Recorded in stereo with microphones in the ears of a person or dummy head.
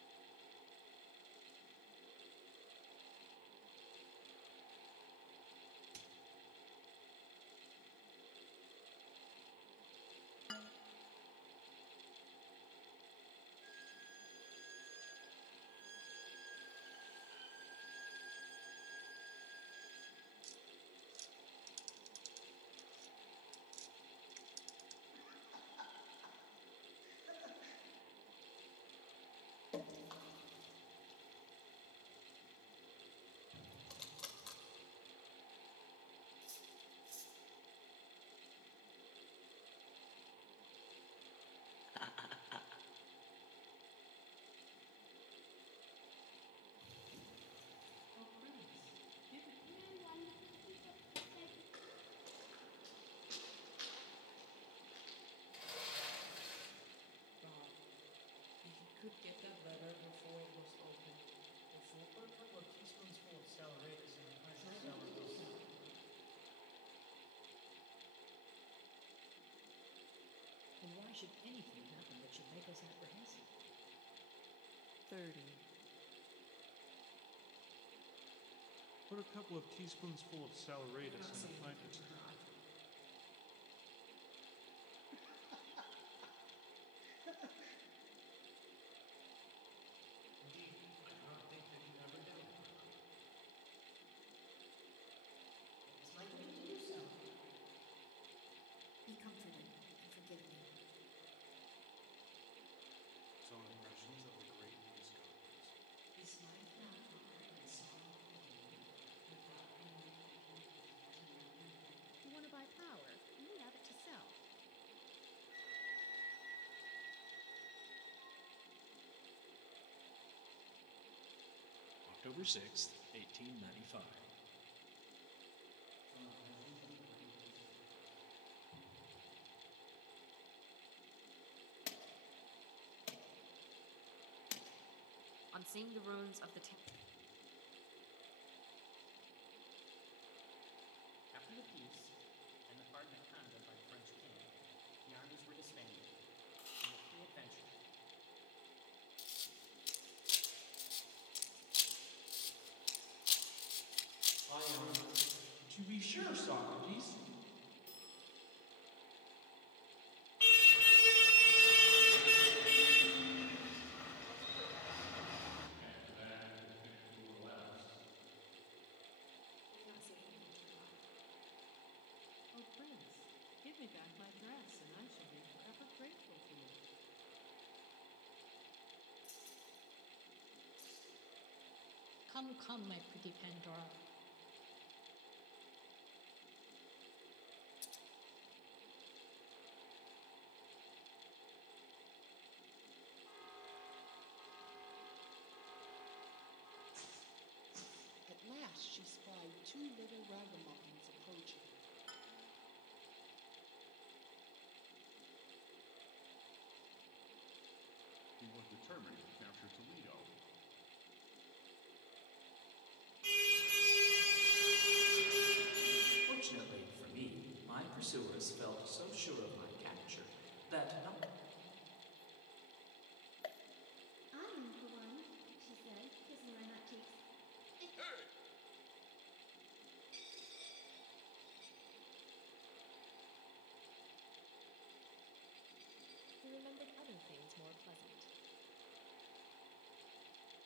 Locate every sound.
5.9 s a squeak: 50° right (ahead or behind), 1.3 m
10.5 s a man speaking: 5° left (ahead or behind), 0.5 m
13.6 s a violin: 50° right (ahead or behind), 1.4 m
20.4 s tapping: 65° right (ahead or behind), 0.9 m
25.1 s laughter: 65° right (ahead or behind), 5 m
29.7 s dripping: centre (ahead or behind), 2 m
33.5 s a cupboard door: 80° right, 8 m
36.4 s cutlery clinking: 70° right (ahead or behind), 2.5 m
41.9 s laughter: 10° left (ahead or behind), 0.6 m
46.8 s running footsteps: 35° right (ahead or behind), 2 m; by 48.0 s 40° right (ahead or behind), 3 m
48.1 s a woman speaking: 35° right (ahead or behind), 2.5 m
49.6 s a child speaking: 30° left (ahead or behind), 1.1 m
51.7 s footsteps: 70° right (ahead or behind), 8.5 m
55.5 s a sliding door: 5° right (ahead or behind), 4 m
57.4 s a woman speaking: 50° right (ahead or behind), 1.8 m
62.1 s a man speaking: 10° left (ahead or behind), 4.5 m
64.4 s a woman speaking: 65° right (ahead or behind), 6 m
70.8 s a man speaking: 30° right (ahead or behind), 1.3 m
75.1 s a woman speaking: centre (ahead or behind), 0.5 m
79.1 s a man speaking: 5° left (ahead or behind), 0.8 m
81.0 s a woman speaking: 75° right (ahead or behind), 4.5 m
85.1 s laughter: 30° right (ahead or behind), 1.3 m
90.4 s a man speaking: 75° right (ahead or behind), 4 m
95.9 s a woman speaking: 15° left (ahead or behind), 7 m
99.1 s a woman speaking: 60° left (ahead or behind), 2.5 m
103.4 s a man speaking: 5° right (ahead or behind), 2.5 m
106.2 s a woman speaking: 55° right (ahead or behind), 6.5 m
112.2 s a woman speaking: 20° left (ahead or behind), 0.5 m
115.5 s a flute: 35° right (ahead or behind), 6 m
122.1 s a man speaking: 35° right (ahead or behind), 1.1 m
126.1 s a man speaking: 70° right (ahead or behind), 5.5 m
128.7 s a cupboard door: 55° right (ahead or behind), 6 m
131.9 s an alarm: 70° left (ahead or behind), 1.7 m
135.5 s a woman speaking: 80° right, 0.7 m
136.9 s a thud: 30° left (ahead or behind), 0.9 m
141.3 s a man speaking: 10° left (ahead or behind), 1.8 m
146.6 s chewing: 10° left (ahead or behind), 3 m
149.2 s a camera shutter: 30° left (ahead or behind), 2 m
154.5 s a man speaking: 45° right (ahead or behind), 6.5 m
157.9 s a bell: 15° right (ahead or behind), 4.5 m
160.4 s a car horn: 10° left (ahead or behind), 2.5 m
165.8 s a man speaking: 45° right (ahead or behind), 8 m
169.7 s a woman speaking: 35° left (ahead or behind), 3.5 m
172.5 s a woman speaking: 40° left (ahead or behind), 1.4 m
179.2 s keys jangling: 10° right (ahead or behind), 7.5 m
182.3 s a woman speaking: 20° right (ahead or behind), 1.1 m
187.8 s scissors: 55° left (ahead or behind), 1.6 m
193.2 s a buzzer: 5° right (ahead or behind), 10 m
196.9 s footsteps: 45° right (ahead or behind), 3 m; by 198.2 s 40° right (ahead or behind), 2 m
198.3 s a woman speaking: 35° right (ahead or behind), 1.2 m
202.1 s a man speaking: 25° right (ahead or behind), 3.5 m
208.4 s a man speaking: 25° left (ahead or behind), 1.7 m
213.2 s a car horn: 75° right (ahead or behind), 5 m
216.3 s a man speaking: 80° right, 3 m
221.2 s a pop: 25° left (ahead or behind), 0.6 m
224.3 s a woman speaking: 35° right (ahead or behind), 1.4 m
228.0 s a man speaking: 10° left (ahead or behind), 0.9 m
230.1 s a dropped coin: 35° right (ahead or behind), 7.5 m
236.4 s a woman speaking: 40° right (ahead or behind), 0.8 m